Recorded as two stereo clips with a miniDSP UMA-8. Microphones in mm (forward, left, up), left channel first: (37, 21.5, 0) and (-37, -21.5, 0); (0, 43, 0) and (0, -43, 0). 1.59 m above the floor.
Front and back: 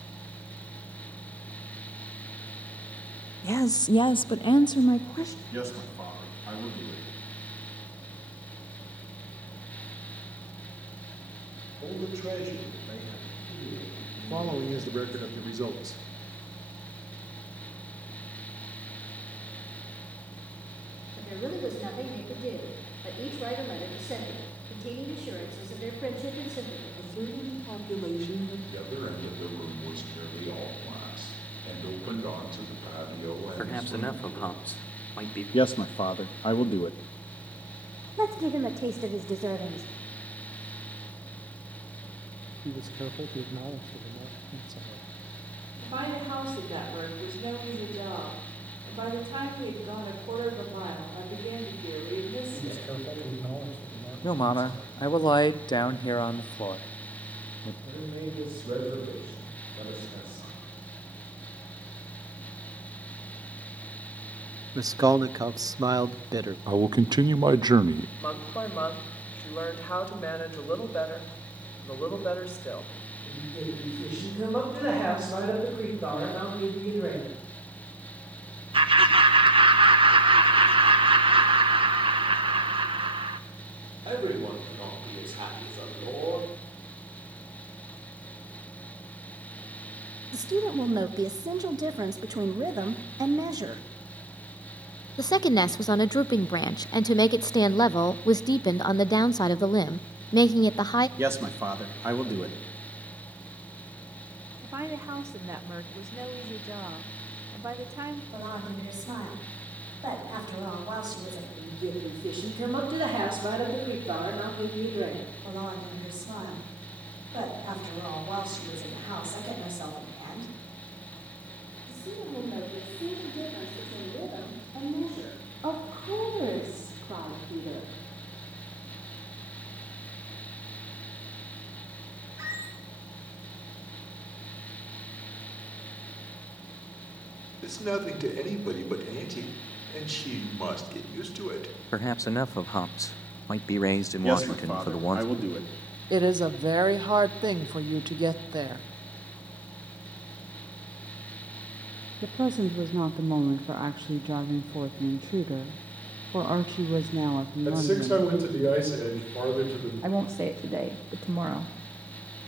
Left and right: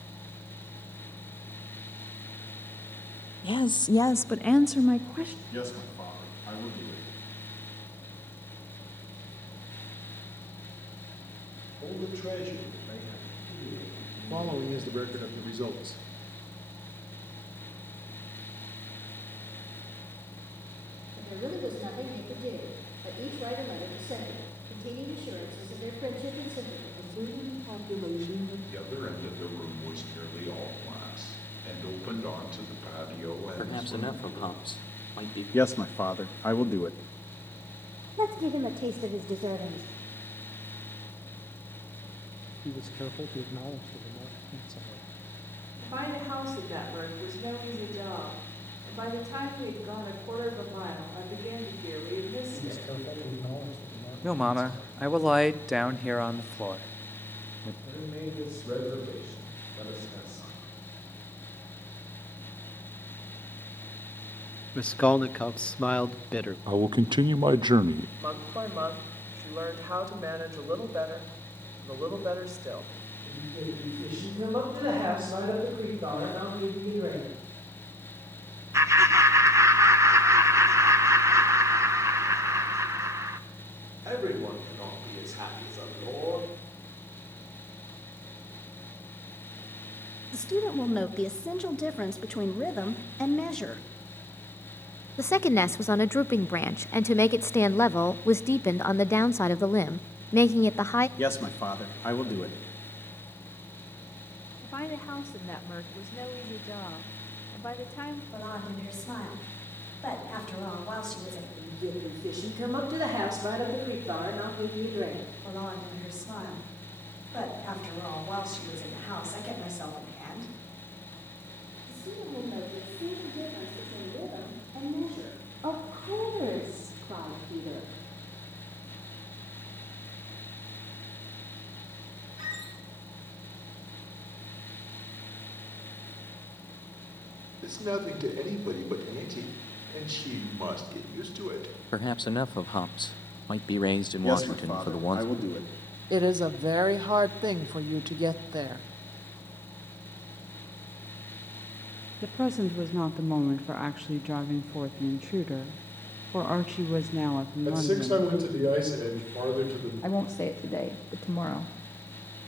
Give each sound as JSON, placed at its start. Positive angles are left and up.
{"t": 3.4, "sound": "a woman speaking", "azimuth_deg": 90, "distance_m": 0.7}
{"t": 5.5, "sound": "a man speaking", "azimuth_deg": 150, "distance_m": 8.5}
{"t": 11.8, "sound": "a man speaking", "azimuth_deg": 160, "distance_m": 8.5}
{"t": 14.2, "sound": "a man speaking", "azimuth_deg": -105, "distance_m": 2.0}
{"t": 21.2, "sound": "a woman speaking", "azimuth_deg": -70, "distance_m": 6.0}
{"t": 27.0, "sound": "a woman speaking", "azimuth_deg": -50, "distance_m": 5.0}
{"t": 28.7, "sound": "a man speaking", "azimuth_deg": -165, "distance_m": 7.0}
{"t": 33.6, "sound": "a man speaking", "azimuth_deg": 100, "distance_m": 1.6}
{"t": 35.5, "sound": "a man speaking", "azimuth_deg": 30, "distance_m": 0.6}
{"t": 38.2, "sound": "a woman speaking", "azimuth_deg": -95, "distance_m": 1.8}
{"t": 42.6, "sound": "a man speaking", "azimuth_deg": 170, "distance_m": 1.4}
{"t": 45.8, "sound": "a woman speaking", "azimuth_deg": -135, "distance_m": 6.0}
{"t": 52.5, "sound": "a man speaking", "azimuth_deg": 140, "distance_m": 6.0}
{"t": 54.2, "sound": "a man speaking", "azimuth_deg": -5, "distance_m": 1.0}
{"t": 57.9, "sound": "a man speaking", "azimuth_deg": -160, "distance_m": 6.5}
{"t": 64.8, "sound": "a man speaking", "azimuth_deg": 165, "distance_m": 0.7}
{"t": 66.7, "sound": "a man speaking", "azimuth_deg": -115, "distance_m": 0.7}
{"t": 68.2, "sound": "a woman speaking", "azimuth_deg": -40, "distance_m": 3.5}
{"t": 73.3, "sound": "a woman speaking", "azimuth_deg": -75, "distance_m": 9.0}
{"t": 78.7, "sound": "laughter", "azimuth_deg": -145, "distance_m": 1.5}
{"t": 84.0, "sound": "a man speaking", "azimuth_deg": -140, "distance_m": 6.0}
{"t": 90.3, "sound": "a woman speaking", "azimuth_deg": 170, "distance_m": 1.3}
{"t": 95.2, "sound": "a woman speaking", "azimuth_deg": 40, "distance_m": 0.6}
{"t": 101.2, "sound": "a man speaking", "azimuth_deg": 150, "distance_m": 2.5}
{"t": 104.6, "sound": "a woman speaking", "azimuth_deg": 150, "distance_m": 1.3}
{"t": 108.3, "sound": "a woman speaking", "azimuth_deg": 175, "distance_m": 9.0}
{"t": 111.6, "sound": "a woman speaking", "azimuth_deg": -130, "distance_m": 4.5}
{"t": 115.4, "sound": "a woman speaking", "azimuth_deg": -170, "distance_m": 10.0}
{"t": 121.9, "sound": "a woman speaking", "azimuth_deg": -95, "distance_m": 6.0}
{"t": 125.6, "sound": "a woman speaking", "azimuth_deg": -110, "distance_m": 4.5}
{"t": 132.4, "sound": "a squeak", "azimuth_deg": -90, "distance_m": 5.0}
{"t": 137.6, "sound": "a man speaking", "azimuth_deg": -60, "distance_m": 4.5}
{"t": 141.9, "sound": "a man speaking", "azimuth_deg": 75, "distance_m": 0.5}
{"t": 144.2, "sound": "a man speaking", "azimuth_deg": 130, "distance_m": 3.0}
{"t": 146.1, "sound": "a woman speaking", "azimuth_deg": -120, "distance_m": 1.0}
{"t": 152.2, "sound": "a woman speaking", "azimuth_deg": -170, "distance_m": 0.8}
{"t": 157.7, "sound": "a man speaking", "azimuth_deg": -85, "distance_m": 7.0}
{"t": 160.0, "sound": "a woman speaking", "azimuth_deg": 150, "distance_m": 1.1}